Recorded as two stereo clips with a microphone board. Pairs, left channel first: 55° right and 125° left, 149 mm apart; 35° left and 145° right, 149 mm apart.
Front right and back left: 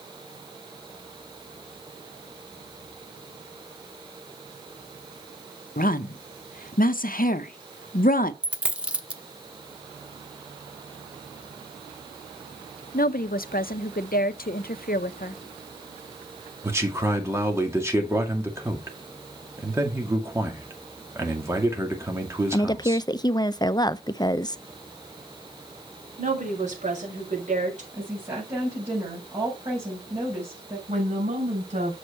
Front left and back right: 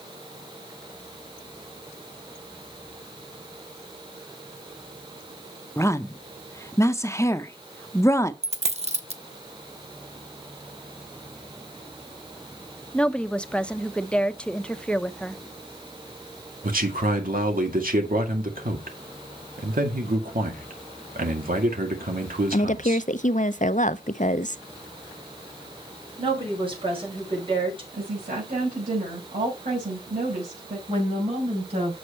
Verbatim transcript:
Run, Massa Harry, run! Nobody was present who could dare to interfere with her. But she cried loudly that she had brought him the coat, and then he grew quiet and invited her to come into his house. And it appears that he wins their love because nobody was present who could dare to. As he sat down to dinner, all present noticed that when the moment of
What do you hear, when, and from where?
5.8 s a woman speaking: 35° right, 0.6 m
8.4 s a dropped coin: 155° right, 0.8 m
12.9 s a woman speaking: 50° right, 0.6 m
16.6 s a man speaking: 165° right, 2 m
22.5 s a woman speaking: 5° left, 0.5 m
26.2 s a woman speaking: 160° left, 5.5 m
27.9 s a woman speaking: 175° right, 5 m
30.9 s a woman speaking: 165° left, 5.5 m